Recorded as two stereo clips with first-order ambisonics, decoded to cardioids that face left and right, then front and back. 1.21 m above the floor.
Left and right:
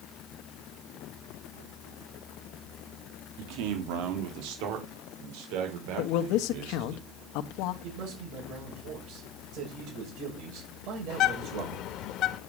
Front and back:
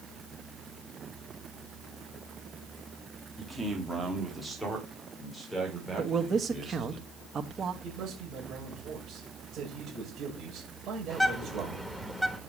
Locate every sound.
3.4 s a man speaking: 95° right, 3 m; by 7.0 s 85° right, 6.5 m
6.0 s a man speaking: 115° left, 1.3 m
7.8 s a man speaking: 120° right, 6.5 m
11.1 s a bird: 85° left, 1.1 m